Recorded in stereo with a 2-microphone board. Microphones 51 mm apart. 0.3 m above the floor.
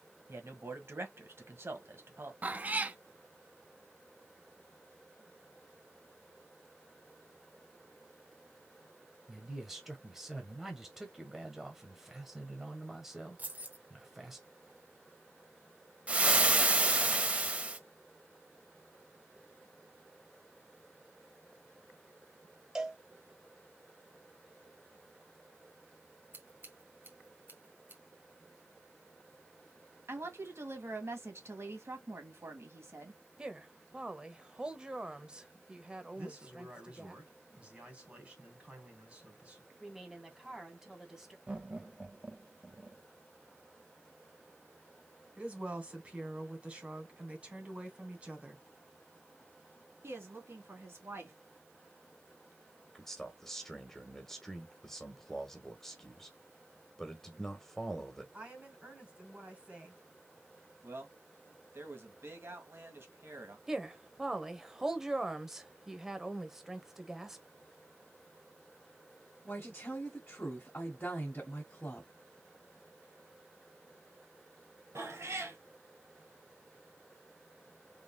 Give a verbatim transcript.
He had no board of directors to consult as to policy. The idea struck me sudden, and I just took your badge off and fastened it onto myself. And I fastened. I want you to deliver a message to Lady Throckmorton for me, he said. Here, Polly, hold your arms. If you had only this is where I resort, is the isolation and kindliness of the soul. Remain in the car until the disturbance. It is well, said Piero with a shrug, and they turned away from each other. He is looking for his wife. I could stop the stranger in mid-street with some plausible excuse, but it did not follow that... I am in earnest in what I say. Well, there was a big outlandish paradox. Here, Polly, hold your arms. You had only strength to gasp. Why, to tell you the truth, I dined at my club.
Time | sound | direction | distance
0.3 | a man speaking | 50° right (ahead or behind) | 1.5 m
2.4 | a cat meowing | 30° right (ahead or behind) | 0.7 m
9.3 | a man speaking | 5° right (ahead or behind) | 1.7 m
13.4 | keys jangling | 30° right (ahead or behind) | 1.3 m
16.1 | frying | 25° right (ahead or behind) | 0.8 m
22.8 | a cowbell | 10° right (ahead or behind) | 0.9 m
26.3 | scissors | 45° right (ahead or behind) | 3.5 m
30.1 | a woman speaking | 55° right (ahead or behind) | 1.8 m
33.4 | a woman speaking | 15° right (ahead or behind) | 0.9 m
36.2 | a man speaking | 25° right (ahead or behind) | 3 m
39.8 | a woman speaking | 10° right (ahead or behind) | 2 m
41.5 | laughter | 20° right (ahead or behind) | 1.0 m
45.4 | a woman speaking | 25° right (ahead or behind) | 2.5 m
50.0 | a woman speaking | 50° right (ahead or behind) | 3 m
53.0 | a man speaking | 10° left (ahead or behind) | 1.6 m
58.3 | a woman speaking | 25° right (ahead or behind) | 2.5 m
60.8 | a man speaking | 55° right (ahead or behind) | 1.9 m
63.7 | a woman speaking | 5° right (ahead or behind) | 1.0 m
69.5 | a woman speaking | 25° left (ahead or behind) | 1.8 m
75.0 | a cat meowing | 60° right (ahead or behind) | 1.9 m